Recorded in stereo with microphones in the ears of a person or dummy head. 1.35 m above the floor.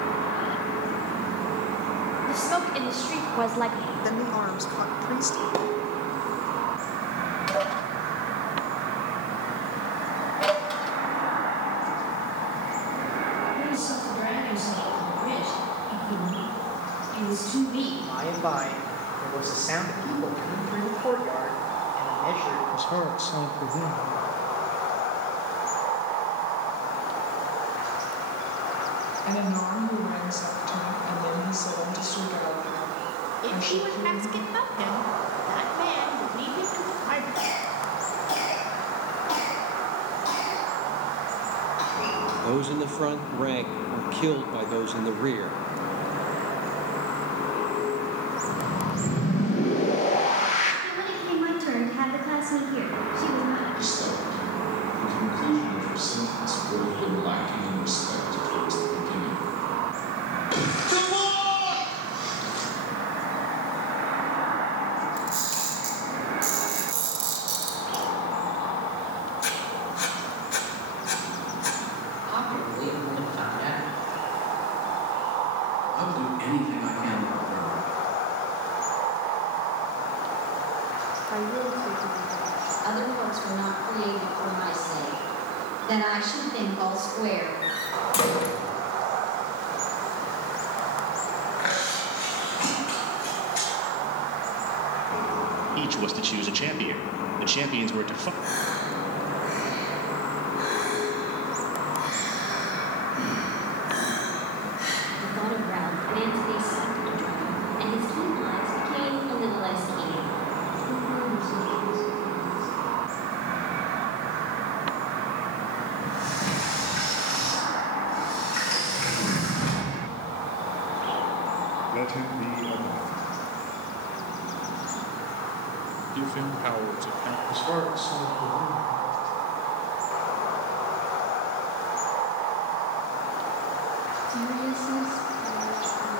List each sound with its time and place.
2.3 s a woman speaking: centre (ahead or behind), 1.2 m
4.0 s a woman speaking: 70° left (ahead or behind), 0.5 m
5.5 s a splash: 15° right (ahead or behind), 1.2 m
7.5 s dishes clattering: 5° left (ahead or behind), 0.8 m
13.5 s a woman speaking: 40° left (ahead or behind), 4.5 m
18.1 s a man speaking: 10° left (ahead or behind), 1.7 m
22.7 s a man speaking: 45° left (ahead or behind), 0.9 m
29.3 s a woman speaking: 60° left (ahead or behind), 1.8 m
33.4 s a woman speaking: 65° right (ahead or behind), 1.4 m
37.4 s a cough: 45° left (ahead or behind), 3 m
42.4 s a man speaking: 40° right (ahead or behind), 0.6 m
48.5 s a whoosh: 45° left (ahead or behind), 1.1 m
50.8 s a woman speaking: 85° right, 1.9 m
53.8 s a man speaking: 25° right (ahead or behind), 6 m
60.5 s a shout: 40° left (ahead or behind), 3.5 m
65.2 s a camera shutter: 75° right (ahead or behind), 4 m
69.4 s writing: 70° left (ahead or behind), 1.2 m
72.3 s a man speaking: 25° right (ahead or behind), 5.5 m
75.9 s a man speaking: 65° right (ahead or behind), 3 m
81.3 s a woman speaking: 15° right (ahead or behind), 1.4 m
82.8 s a woman speaking: 25° right (ahead or behind), 3.5 m
87.6 s a door slam: 35° left (ahead or behind), 1.0 m
91.6 s chewing: 55° left (ahead or behind), 3 m
95.8 s a man speaking: 35° right (ahead or behind), 1.0 m
98.4 s a gasp: 60° left (ahead or behind), 3.5 m
105.1 s a woman speaking: 5° right (ahead or behind), 3.5 m
110.9 s a woman speaking: 65° left (ahead or behind), 2.5 m
116.0 s a sliding door: 55° left (ahead or behind), 2.5 m
121.9 s a man speaking: 45° left (ahead or behind), 1.1 m
126.1 s a man speaking: 45° right (ahead or behind), 0.7 m
127.5 s a man speaking: centre (ahead or behind), 4 m
134.3 s a woman speaking: 5° right (ahead or behind), 3.5 m